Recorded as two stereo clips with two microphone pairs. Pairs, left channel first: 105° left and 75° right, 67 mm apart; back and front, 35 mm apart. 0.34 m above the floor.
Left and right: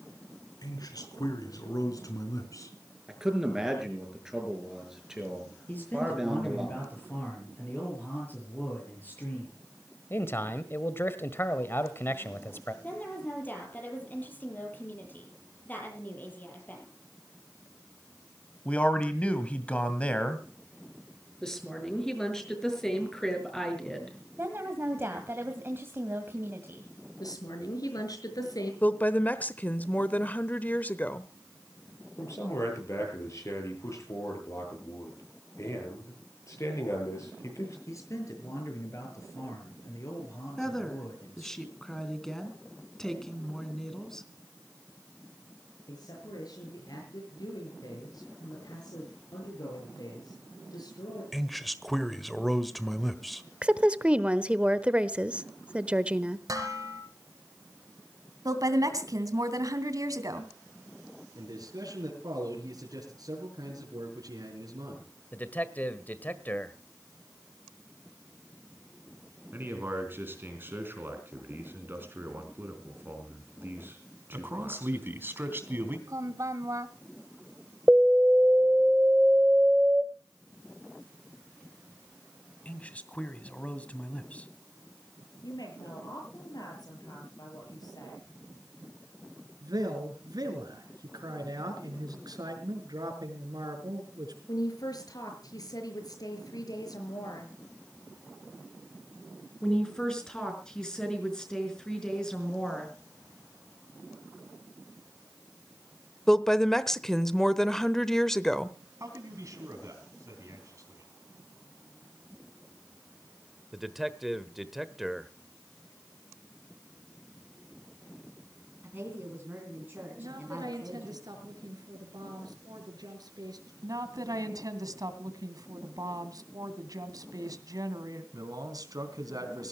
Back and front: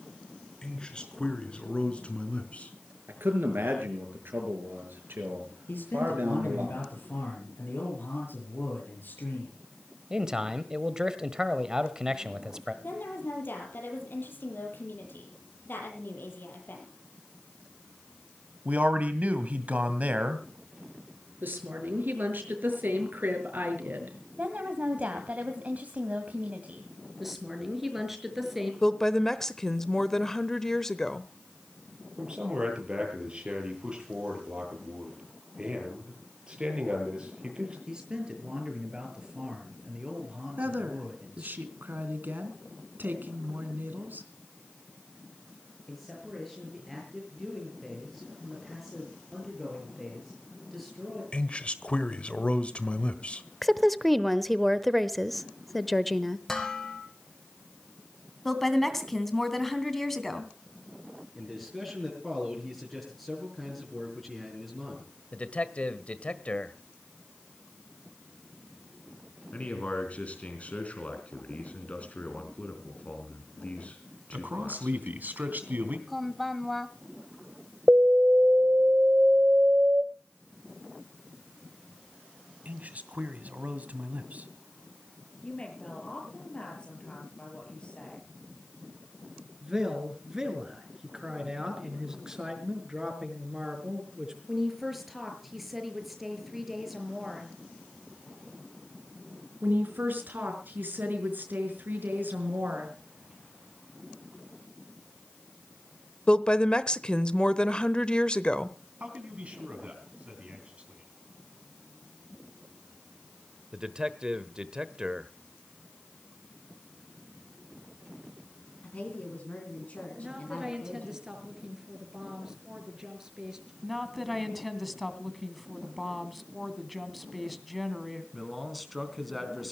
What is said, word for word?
Anxious queries arose to my lips. I couldn't imagine what the trouble was till He's far down the line. About the farm and the old haunts of wood and stream. In time, it will drift entirely out of connection with its present. Then there was no doubt that it was an interesting little community, that of the new Asiatic Bay. We already knew he'd gone there. This morning he lunched at the same crib I did. Then there was no doubt that it was an interesting little community. This morning he lunched at the same... Built by the Mexicans more than a hundred years ago. From somewhere at the back of the shed, he pushed forward a block of wood. And, standing on this, he fixed... He spent it wandering about the farm and the old haunts of wood. The sheep cried again, taking more needles. A separation of the active doing phase from the passive undergoing phase destroyed. Anxious queries arose to my lips. Except those green ones he wore at the races, said Georgina. Built by the Mexicans more than a hundred years ago. In the discussion that followed, he suggested several kinds of work which he had in his mind. The detective detector. Many of our existing social activities, industrial and political, fall in these two Across classes. Leafy stretched the elite. Konbanwa. Anxious queries arose to my lips. You make Bill awfully mad sometimes by what you say. Vil, Villa, he cried out in his excitement, dropping the marble, which... When he first talked, he said he would stay three days or more. When he first talked, he said he would stay three days or more. Built by the Mexicans more than a hundred years ago. How can you be sure of that? Said the anxious lady. The detective detector. Avavia was murdered in church. Not that I intend to stop looking for the bombs or the jump space. Not that I intend to stop looking for the bombs or the jump space generator. Milan struck his adversary.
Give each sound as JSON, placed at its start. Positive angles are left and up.
{"t": 0.6, "sound": "a man speaking", "azimuth_deg": 115, "distance_m": 5.5}
{"t": 3.1, "sound": "a man speaking", "azimuth_deg": 5, "distance_m": 5.5}
{"t": 5.7, "sound": "a man speaking", "azimuth_deg": 165, "distance_m": 7.5}
{"t": 10.1, "sound": "a man speaking", "azimuth_deg": 65, "distance_m": 1.2}
{"t": 12.8, "sound": "a woman speaking", "azimuth_deg": 165, "distance_m": 8.0}
{"t": 18.6, "sound": "a man speaking", "azimuth_deg": 35, "distance_m": 1.9}
{"t": 21.4, "sound": "a woman speaking", "azimuth_deg": 20, "distance_m": 6.0}
{"t": 24.4, "sound": "a woman speaking", "azimuth_deg": -30, "distance_m": 2.0}
{"t": 27.2, "sound": "a woman speaking", "azimuth_deg": 85, "distance_m": 5.5}
{"t": 28.8, "sound": "a woman speaking", "azimuth_deg": 115, "distance_m": 0.9}
{"t": 32.2, "sound": "a man speaking", "azimuth_deg": 65, "distance_m": 8.0}
{"t": 37.9, "sound": "a man speaking", "azimuth_deg": 65, "distance_m": 7.0}
{"t": 40.6, "sound": "a woman speaking", "azimuth_deg": 20, "distance_m": 3.0}
{"t": 45.9, "sound": "a man speaking", "azimuth_deg": 95, "distance_m": 7.5}
{"t": 51.3, "sound": "a man speaking", "azimuth_deg": -165, "distance_m": 1.6}
{"t": 53.6, "sound": "a woman speaking", "azimuth_deg": -95, "distance_m": 0.9}
{"t": 56.5, "sound": "dishes clattering", "azimuth_deg": -105, "distance_m": 4.5}
{"t": 58.5, "sound": "a woman speaking", "azimuth_deg": -95, "distance_m": 2.5}
{"t": 61.4, "sound": "a man speaking", "azimuth_deg": -90, "distance_m": 5.0}
{"t": 65.3, "sound": "a man speaking", "azimuth_deg": 155, "distance_m": 1.6}
{"t": 69.5, "sound": "a man speaking", "azimuth_deg": -130, "distance_m": 3.5}
{"t": 74.3, "sound": "a man speaking", "azimuth_deg": -25, "distance_m": 3.5}
{"t": 76.1, "sound": "a woman speaking", "azimuth_deg": -90, "distance_m": 1.6}
{"t": 77.9, "sound": "an alarm", "azimuth_deg": -10, "distance_m": 0.8}
{"t": 82.7, "sound": "a man speaking", "azimuth_deg": 35, "distance_m": 2.0}
{"t": 85.4, "sound": "a woman speaking", "azimuth_deg": 120, "distance_m": 7.5}
{"t": 89.6, "sound": "a man speaking", "azimuth_deg": -70, "distance_m": 5.0}
{"t": 94.5, "sound": "a woman speaking", "azimuth_deg": 85, "distance_m": 5.0}
{"t": 99.6, "sound": "a woman speaking", "azimuth_deg": 25, "distance_m": 5.5}
{"t": 106.3, "sound": "a woman speaking", "azimuth_deg": 180, "distance_m": 0.8}
{"t": 109.0, "sound": "a man speaking", "azimuth_deg": -45, "distance_m": 3.5}
{"t": 113.7, "sound": "a man speaking", "azimuth_deg": 5, "distance_m": 1.0}
{"t": 118.8, "sound": "a woman speaking", "azimuth_deg": -135, "distance_m": 4.0}
{"t": 120.2, "sound": "a woman speaking", "azimuth_deg": -70, "distance_m": 5.5}
{"t": 123.8, "sound": "a woman speaking", "azimuth_deg": -90, "distance_m": 2.5}
{"t": 128.3, "sound": "a man speaking", "azimuth_deg": -90, "distance_m": 3.5}